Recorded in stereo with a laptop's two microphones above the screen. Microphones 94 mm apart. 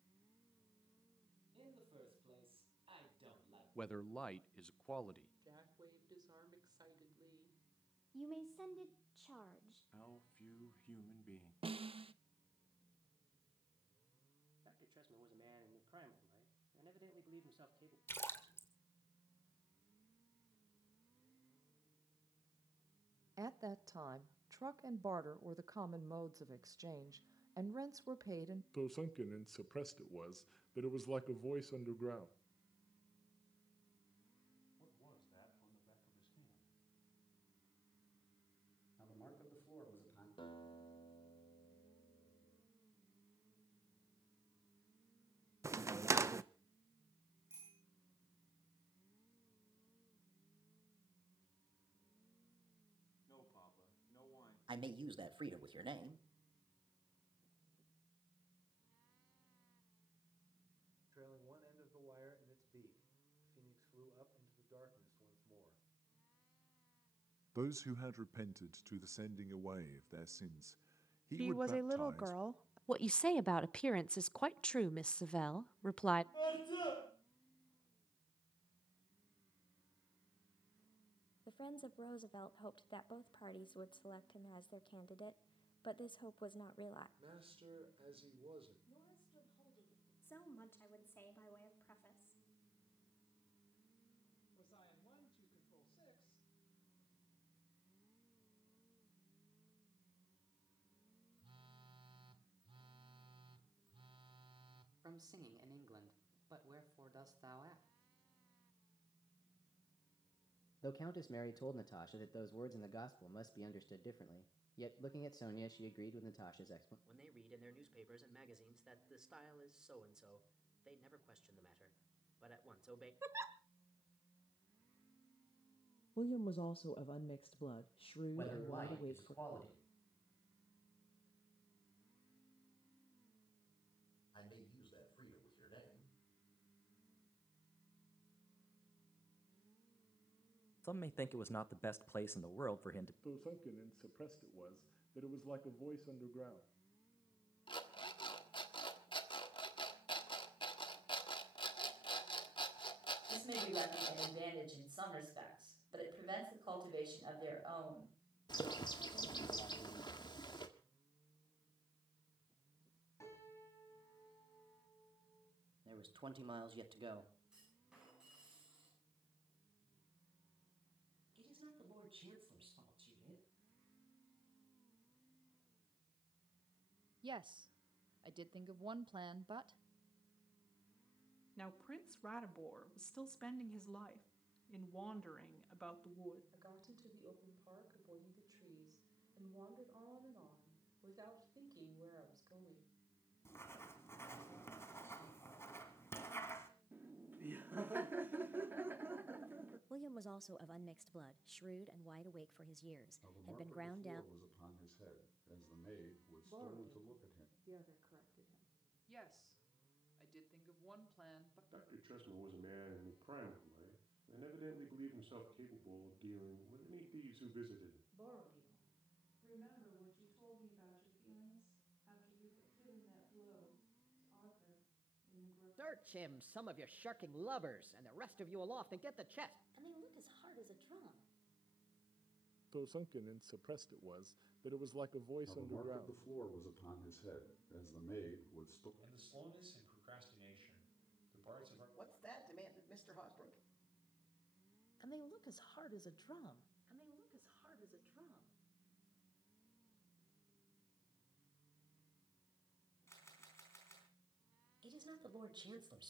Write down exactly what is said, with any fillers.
In the first place, I don't like whether light is a quality. Jack waved his arm excitedly. You may send it charged. How few human beings. Doctor Tressman was a man in the crime limelight, and evidently believed himself capable. At that time, truck and barter were the common modes of exchange, and rents were paid in... So sunken and suppressed it was, that it was like a voice underground. What was that on the back of his hand? Now the mark of the floor was upon... No, Papa, no wine. I may use that freedom with your name. Trailing one end of the wire in its beak, Phoenix flew up into the darkness once more. Those who had repented to the sending away of their sins, he She was baptize... a little girl. What you say about appearance is quite true, Miss Savelle, replied... The friends of Roosevelt hoped that both parties would select him as their candidate, but this hope was not realized. Master as he wasn't. Nora stood holding it. So much I would say by way of preface. Was I in one to control six? From singing in England, but wherefore dost thou act? Though Countess Mary told Natasha that those words in the gospel must be understood differently, yet looking at Sonia, she agreed with Natasha's explanation. When they read in their newspapers and magazines that the style is so-and-so, they never question the matter, but at once obey. William was also of unmixed blood, shrewd Whether and wide awake for quality. I may use that freedom with your name. Some may think it was not the best place in the world for him to... So sunken and suppressed it was, that it was like a voice underground. This may be lacking an advantage in some respects, but it prevents the cultivation of their own. There was twenty miles yet to go. It is not the Lord Chancellor's fault, Judith. Yes, I did think of one plan, but... Now Prince Ratibor was still spending his life in wandering about the wood. I got into the open park avoiding the trees and wandered on and on without thinking where I was going. William was also of unmixed blood, shrewd and wide awake for his years, had been ground down. Was upon his head, as the maid was starting to look at him. The other corrected him. Yes, I did think of one plan, but... Doctor Tressman was a man in the prime of life, and evidently believed himself capable of dealing with any thieves who visited. Borrowed you. Remember what you told me about your feelings after you had given that blow to Arthur in the grocery. Search him, some of your shirking lubbers, and the rest of you aloft, and get the chest. And they look as hard as a drum. So sunken and suppressed it was, that it was like a voice now underground. The mark of the floor was upon his head, as the maid would stop. And the slowness and procrastination, the parts of our... What's that? Demanded Mister Hosbrook. And they look as hard as a drum. And they look as hard as a drum. It is not the Lord Chancellor's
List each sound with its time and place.
1.5 s a man speaking: 75° right (ahead or behind), 6 m
3.8 s a man speaking: 10° left (ahead or behind), 0.7 m
5.4 s a woman speaking: 45° right (ahead or behind), 4 m
8.1 s a woman speaking: centre (ahead or behind), 1.3 m
9.9 s a man speaking: 15° left (ahead or behind), 2.5 m
11.6 s a snare drum: 80° right, 0.7 m
14.7 s a man speaking: 60° right (ahead or behind), 2.5 m
18.1 s a splash: 25° left (ahead or behind), 2 m
23.4 s a woman speaking: 40° right (ahead or behind), 0.8 m
28.7 s a man speaking: 5° left (ahead or behind), 0.8 m
34.8 s a man speaking: 55° left (ahead or behind), 6 m
39.0 s a man speaking: 20° left (ahead or behind), 6.5 m
40.4 s a guitar: 65° left (ahead or behind), 4 m
45.6 s a crack: 30° right (ahead or behind), 0.7 m
47.5 s a bicycle bell: 30° right (ahead or behind), 9.5 m
53.3 s a man speaking: 45° left (ahead or behind), 3 m
54.7 s a man speaking: 65° right (ahead or behind), 1.7 m
61.1 s a man speaking: 35° right (ahead or behind), 4.5 m
67.5 s a man speaking: 35° right (ahead or behind), 0.5 m
71.4 s a woman speaking: 10° right (ahead or behind), 0.8 m
72.9 s a woman speaking: 10° left (ahead or behind), 0.5 m
76.3 s a scream: 50° left (ahead or behind), 4.5 m
81.5 s a woman speaking: 60° left (ahead or behind), 1.1 m
87.2 s a man speaking: 85° right, 3.5 m
88.9 s a woman speaking: 70° left (ahead or behind), 5.5 m
90.2 s a woman speaking: 25° left (ahead or behind), 2.5 m
94.5 s a woman speaking: 60° left (ahead or behind), 6.5 m
101.4 s a phone buzzing: 65° right (ahead or behind), 1.6 m
105.0 s a man speaking: 45° right (ahead or behind), 2.5 m
110.8 s a man speaking: 45° left (ahead or behind), 1.0 m
117.1 s a man speaking: 5° right (ahead or behind), 3.5 m
123.2 s a giggle: 30° right (ahead or behind), 0.8 m
126.2 s a woman speaking: 80° left, 0.6 m
128.3 s a man speaking: 25° left (ahead or behind), 8 m
134.3 s a man speaking: 60° left (ahead or behind), 5.5 m
140.8 s a man speaking: 25° left (ahead or behind), 0.8 m
143.2 s a man speaking: 10° left (ahead or behind), 1.4 m
147.7 s an alarm clock: 65° left (ahead or behind), 1.4 m
153.3 s a woman speaking: 55° right (ahead or behind), 6 m
158.5 s a bird: 50° left (ahead or behind), 1.9 m
163.2 s a piano: 30° left (ahead or behind), 6.5 m
165.8 s a man speaking: 65° right (ahead or behind), 2.0 m
167.5 s a clunk: 5° right (ahead or behind), 10 m
171.3 s a woman speaking: 75° right (ahead or behind), 8.5 m
177.2 s a woman speaking: 55° right (ahead or behind), 0.6 m
181.6 s a woman speaking: 10° left (ahead or behind), 1.5 m
186.5 s a woman speaking: 40° right (ahead or behind), 4.5 m
193.4 s writing: 30° left (ahead or behind), 1.7 m
196.9 s laughter: 20° right (ahead or behind), 1.8 m
199.9 s a woman speaking: 5° left (ahead or behind), 0.5 m
203.2 s a man speaking: centre (ahead or behind), 5 m
206.4 s a woman speaking: 45° right (ahead or behind), 2.5 m
209.1 s a woman speaking: centre (ahead or behind), 2.5 m
211.7 s a man speaking: 70° right (ahead or behind), 3 m
218.1 s a woman speaking: 15° right (ahead or behind), 4 m
219.4 s a woman speaking: 15° right (ahead or behind), 7.5 m
225.8 s a man speaking: 15° right (ahead or behind), 0.7 m
229.7 s a woman speaking: 60° right (ahead or behind), 3 m
232.7 s a man speaking: 50° right (ahead or behind), 0.5 m
235.5 s a man speaking: 25° left (ahead or behind), 4.5 m
239.0 s a man speaking: 70° right (ahead or behind), 5.5 m
242.0 s a man speaking: 5° left (ahead or behind), 5.5 m
245.0 s a woman speaking: 45° left (ahead or behind), 1.1 m
246.9 s a woman speaking: 20° right (ahead or behind), 9 m
253.1 s a camera shutter: 30° left (ahead or behind), 4 m
254.8 s a woman speaking: 55° right (ahead or behind), 4.5 m